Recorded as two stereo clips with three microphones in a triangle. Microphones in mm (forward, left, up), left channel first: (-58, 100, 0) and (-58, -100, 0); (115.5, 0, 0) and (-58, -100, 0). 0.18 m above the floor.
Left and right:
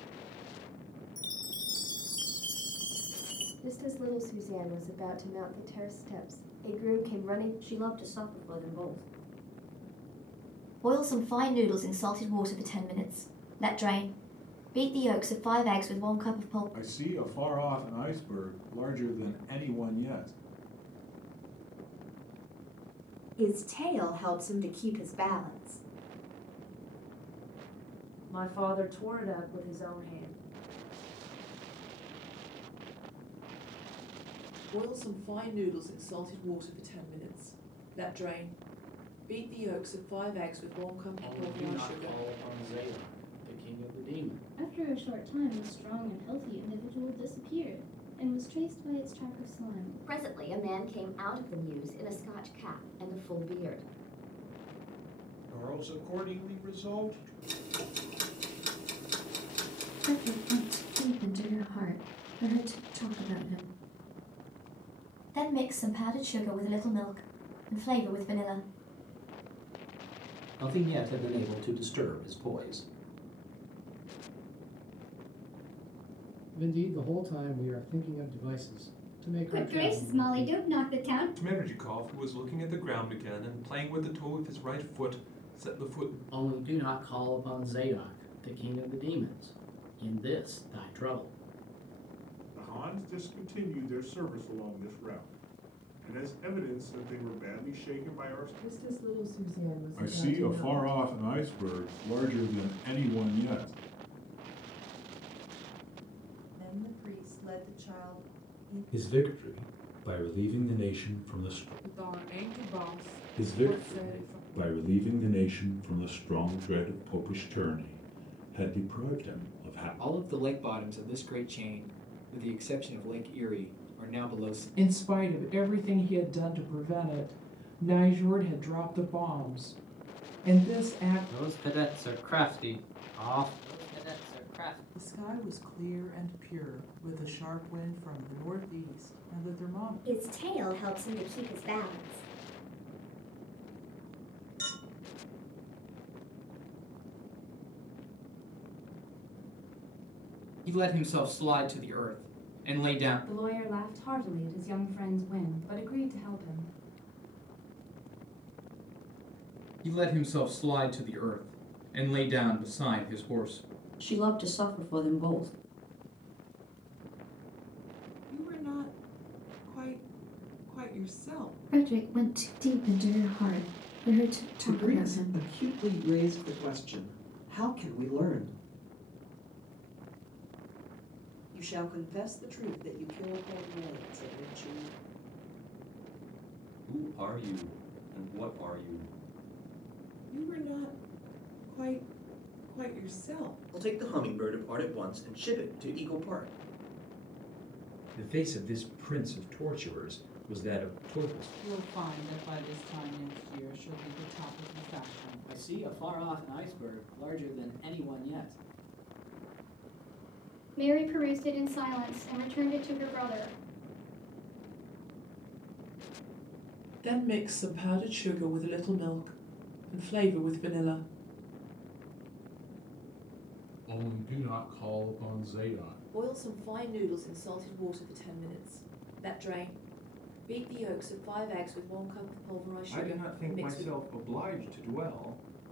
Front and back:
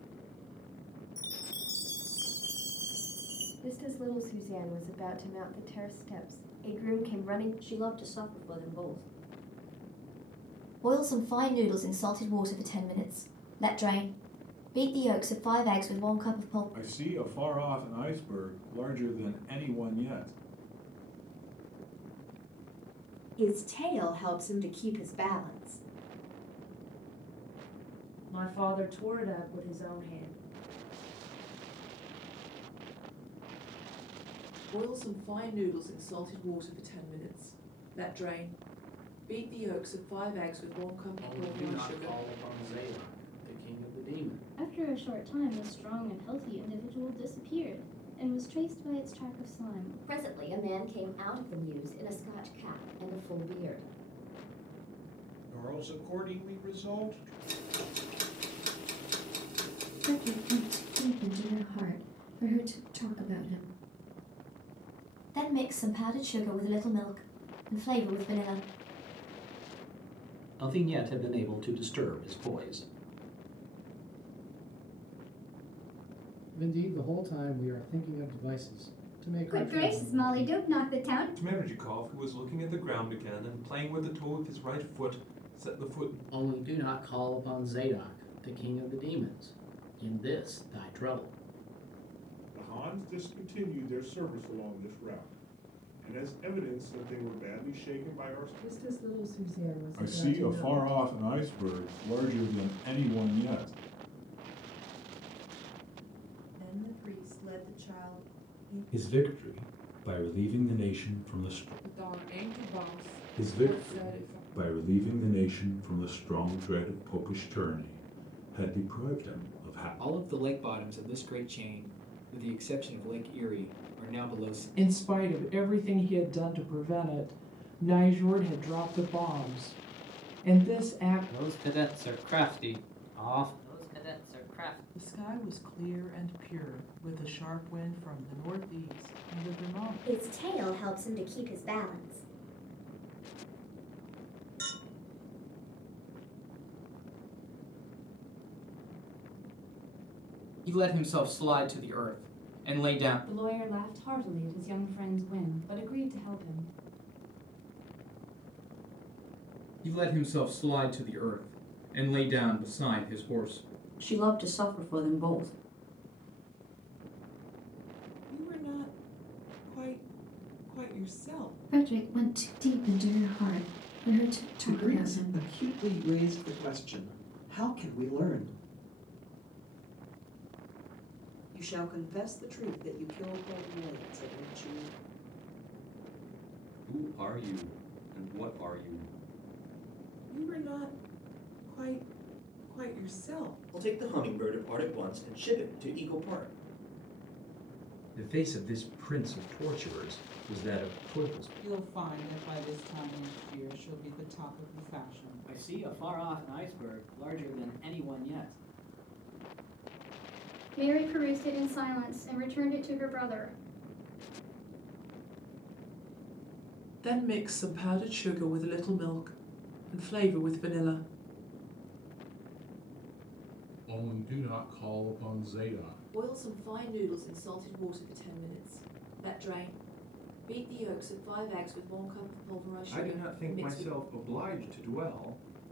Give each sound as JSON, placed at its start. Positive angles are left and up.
{"t": 1.2, "sound": "a chime", "azimuth_deg": 135, "distance_m": 0.5}
{"t": 3.6, "sound": "a woman speaking", "azimuth_deg": -40, "distance_m": 1.1}
{"t": 7.6, "sound": "a woman speaking", "azimuth_deg": -15, "distance_m": 1.8}
{"t": 10.8, "sound": "a woman speaking", "azimuth_deg": 15, "distance_m": 1.2}
{"t": 16.7, "sound": "a man speaking", "azimuth_deg": 145, "distance_m": 1.2}
{"t": 23.4, "sound": "a woman speaking", "azimuth_deg": -15, "distance_m": 1.6}
{"t": 28.3, "sound": "a woman speaking", "azimuth_deg": 35, "distance_m": 1.2}
{"t": 34.7, "sound": "a woman speaking", "azimuth_deg": -50, "distance_m": 2.5}
{"t": 41.2, "sound": "a man speaking", "azimuth_deg": -45, "distance_m": 3.0}
{"t": 44.6, "sound": "a woman speaking", "azimuth_deg": -60, "distance_m": 1.4}
{"t": 50.1, "sound": "a woman speaking", "azimuth_deg": 175, "distance_m": 1.8}
{"t": 55.5, "sound": "a man speaking", "azimuth_deg": -160, "distance_m": 2.0}
{"t": 57.4, "sound": "ticking", "azimuth_deg": -125, "distance_m": 1.4}
{"t": 60.0, "sound": "a woman speaking", "azimuth_deg": 165, "distance_m": 2.0}
{"t": 65.3, "sound": "a woman speaking", "azimuth_deg": 50, "distance_m": 1.2}
{"t": 70.6, "sound": "a man speaking", "azimuth_deg": -75, "distance_m": 1.2}
{"t": 76.5, "sound": "a man speaking", "azimuth_deg": -145, "distance_m": 2.5}
{"t": 79.5, "sound": "a woman speaking", "azimuth_deg": -45, "distance_m": 2.0}
{"t": 81.4, "sound": "a man speaking", "azimuth_deg": 175, "distance_m": 1.4}
{"t": 86.3, "sound": "a man speaking", "azimuth_deg": 15, "distance_m": 2.0}
{"t": 92.5, "sound": "a man speaking", "azimuth_deg": -155, "distance_m": 2.0}
{"t": 98.6, "sound": "a woman speaking", "azimuth_deg": -155, "distance_m": 2.5}
{"t": 100.0, "sound": "a man speaking", "azimuth_deg": 30, "distance_m": 1.3}
{"t": 106.5, "sound": "a woman speaking", "azimuth_deg": -15, "distance_m": 2.5}
{"t": 108.9, "sound": "a man speaking", "azimuth_deg": 50, "distance_m": 1.5}
{"t": 111.8, "sound": "a woman speaking", "azimuth_deg": -165, "distance_m": 2.0}
{"t": 113.4, "sound": "a man speaking", "azimuth_deg": 90, "distance_m": 1.6}
{"t": 120.0, "sound": "a man speaking", "azimuth_deg": -110, "distance_m": 1.4}
{"t": 124.8, "sound": "a woman speaking", "azimuth_deg": -55, "distance_m": 1.8}
{"t": 131.3, "sound": "a man speaking", "azimuth_deg": 20, "distance_m": 1.4}
{"t": 133.6, "sound": "a man speaking", "azimuth_deg": 90, "distance_m": 1.0}
{"t": 134.9, "sound": "a woman speaking", "azimuth_deg": -40, "distance_m": 1.0}
{"t": 140.1, "sound": "a woman speaking", "azimuth_deg": -50, "distance_m": 3.0}
{"t": 144.6, "sound": "a clink", "azimuth_deg": -45, "distance_m": 2.0}
{"t": 150.7, "sound": "a man speaking", "azimuth_deg": -100, "distance_m": 1.2}
{"t": 153.3, "sound": "a woman speaking", "azimuth_deg": 165, "distance_m": 1.8}
{"t": 159.8, "sound": "a man speaking", "azimuth_deg": 0, "distance_m": 3.0}
{"t": 164.0, "sound": "a woman speaking", "azimuth_deg": 95, "distance_m": 1.4}
{"t": 168.3, "sound": "a woman speaking", "azimuth_deg": -5, "distance_m": 1.4}
{"t": 171.7, "sound": "a woman speaking", "azimuth_deg": -15, "distance_m": 1.4}
{"t": 174.7, "sound": "a man speaking", "azimuth_deg": -40, "distance_m": 2.5}
{"t": 181.5, "sound": "a woman speaking", "azimuth_deg": -55, "distance_m": 2.5}
{"t": 186.9, "sound": "a man speaking", "azimuth_deg": -160, "distance_m": 2.0}
{"t": 190.3, "sound": "a woman speaking", "azimuth_deg": -60, "distance_m": 2.5}
{"t": 193.7, "sound": "a man speaking", "azimuth_deg": -5, "distance_m": 2.5}
{"t": 198.2, "sound": "a man speaking", "azimuth_deg": -55, "distance_m": 3.0}
{"t": 201.6, "sound": "a woman speaking", "azimuth_deg": -125, "distance_m": 1.7}
{"t": 205.5, "sound": "a man speaking", "azimuth_deg": 135, "distance_m": 1.5}
{"t": 210.8, "sound": "a woman speaking", "azimuth_deg": -45, "distance_m": 3.0}
{"t": 217.0, "sound": "a woman speaking", "azimuth_deg": -55, "distance_m": 2.0}
{"t": 223.9, "sound": "a man speaking", "azimuth_deg": -155, "distance_m": 2.5}
{"t": 226.1, "sound": "a woman speaking", "azimuth_deg": -75, "distance_m": 2.0}
{"t": 232.9, "sound": "a man speaking", "azimuth_deg": -45, "distance_m": 3.0}